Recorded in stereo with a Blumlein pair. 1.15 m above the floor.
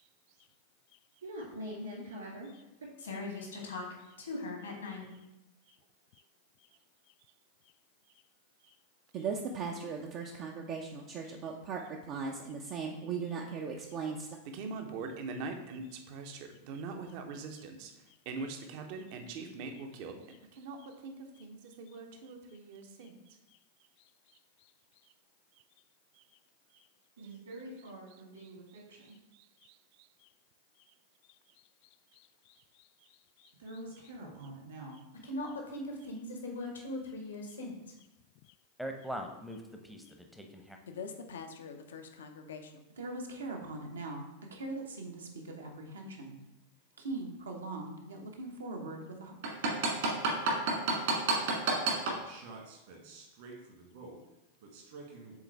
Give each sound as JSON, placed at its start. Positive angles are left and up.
{"t": 1.2, "sound": "a woman speaking", "azimuth_deg": -70, "distance_m": 2.5}
{"t": 3.0, "sound": "a woman speaking", "azimuth_deg": 70, "distance_m": 1.7}
{"t": 9.1, "sound": "a woman speaking", "azimuth_deg": -40, "distance_m": 0.5}
{"t": 14.4, "sound": "a man speaking", "azimuth_deg": -45, "distance_m": 0.8}
{"t": 20.4, "sound": "a woman speaking", "azimuth_deg": -55, "distance_m": 0.8}
{"t": 27.2, "sound": "a woman speaking", "azimuth_deg": -65, "distance_m": 2.0}
{"t": 33.5, "sound": "a woman speaking", "azimuth_deg": -65, "distance_m": 2.0}
{"t": 35.1, "sound": "a woman speaking", "azimuth_deg": 70, "distance_m": 1.3}
{"t": 38.8, "sound": "a man speaking", "azimuth_deg": 0, "distance_m": 0.8}
{"t": 40.9, "sound": "a woman speaking", "azimuth_deg": 65, "distance_m": 0.6}
{"t": 42.9, "sound": "a woman speaking", "azimuth_deg": -70, "distance_m": 1.0}
{"t": 49.4, "sound": "hammering", "azimuth_deg": -55, "distance_m": 1.5}
{"t": 52.2, "sound": "a man speaking", "azimuth_deg": -55, "distance_m": 1.6}